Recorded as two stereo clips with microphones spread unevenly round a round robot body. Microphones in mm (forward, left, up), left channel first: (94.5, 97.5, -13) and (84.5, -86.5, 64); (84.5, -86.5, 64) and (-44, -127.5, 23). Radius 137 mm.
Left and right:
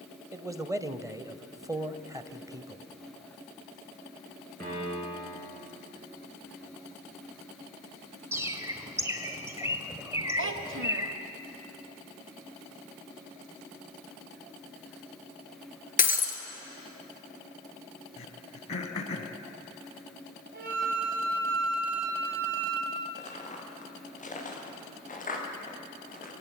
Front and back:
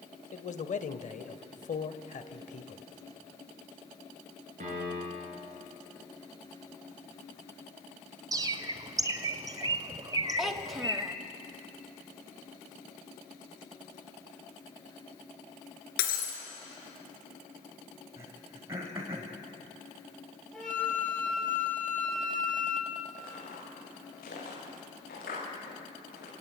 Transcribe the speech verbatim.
It was the wedding day of four happy people.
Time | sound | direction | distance
0.3 | a man speaking | 10° right | 1.5 m
4.6 | a piano | 165° left | 6.5 m
8.3 | a bird | 170° left | 1.1 m
10.4 | a child speaking | 80° right | 1.2 m
16.0 | breaking glass | 45° left | 3 m
18.2 | throat clearing | 130° left | 1.8 m
20.5 | a flute | 70° right | 7 m
23.2 | footsteps | 35° left | 9 m